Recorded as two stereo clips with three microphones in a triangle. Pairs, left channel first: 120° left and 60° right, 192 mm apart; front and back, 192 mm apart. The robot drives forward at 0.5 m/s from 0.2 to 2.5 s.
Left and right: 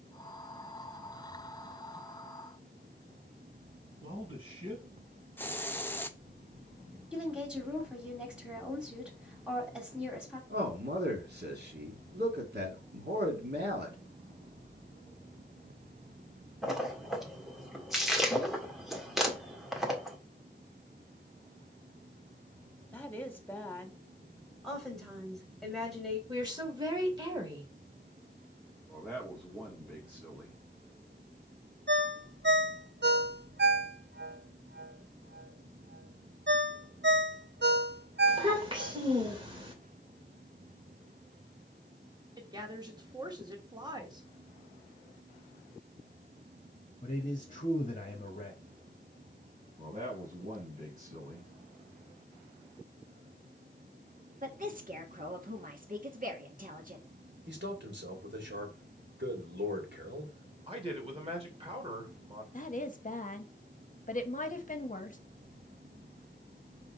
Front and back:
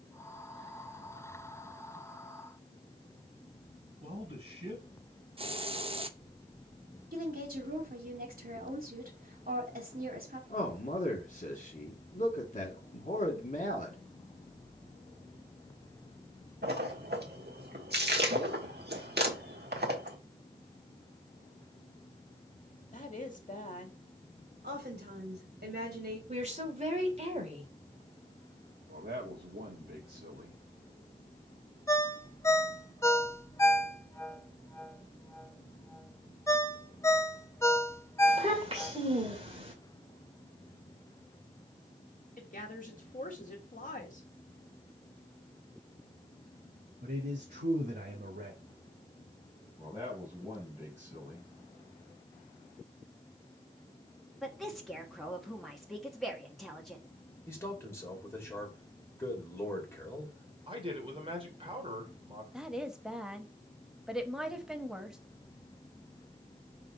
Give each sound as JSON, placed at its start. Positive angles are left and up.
{"t": 4.0, "sound": "a man speaking", "azimuth_deg": -125, "distance_m": 3.5}
{"t": 5.4, "sound": "a hiss", "azimuth_deg": -175, "distance_m": 0.5}
{"t": 7.1, "sound": "a woman speaking", "azimuth_deg": -145, "distance_m": 2.5}
{"t": 10.5, "sound": "a man speaking", "azimuth_deg": -45, "distance_m": 2.0}
{"t": 16.6, "sound": "a splash", "azimuth_deg": -150, "distance_m": 1.4}
{"t": 22.9, "sound": "a woman speaking", "azimuth_deg": 40, "distance_m": 1.3}
{"t": 24.6, "sound": "a woman speaking", "azimuth_deg": -145, "distance_m": 2.5}
{"t": 26.3, "sound": "a woman speaking", "azimuth_deg": -125, "distance_m": 2.5}
{"t": 28.9, "sound": "a man speaking", "azimuth_deg": -145, "distance_m": 1.8}
{"t": 31.9, "sound": "a ringtone", "azimuth_deg": -75, "distance_m": 0.5}
{"t": 38.3, "sound": "a child speaking", "azimuth_deg": -120, "distance_m": 2.5}
{"t": 42.4, "sound": "a woman speaking", "azimuth_deg": 0, "distance_m": 1.3}
{"t": 47.0, "sound": "a man speaking", "azimuth_deg": 160, "distance_m": 1.2}
{"t": 49.8, "sound": "a man speaking", "azimuth_deg": -100, "distance_m": 3.5}
{"t": 54.4, "sound": "a woman speaking", "azimuth_deg": -90, "distance_m": 1.4}
{"t": 57.5, "sound": "a man speaking", "azimuth_deg": -75, "distance_m": 2.5}
{"t": 60.7, "sound": "a man speaking", "azimuth_deg": -120, "distance_m": 2.5}
{"t": 62.5, "sound": "a woman speaking", "azimuth_deg": 95, "distance_m": 1.0}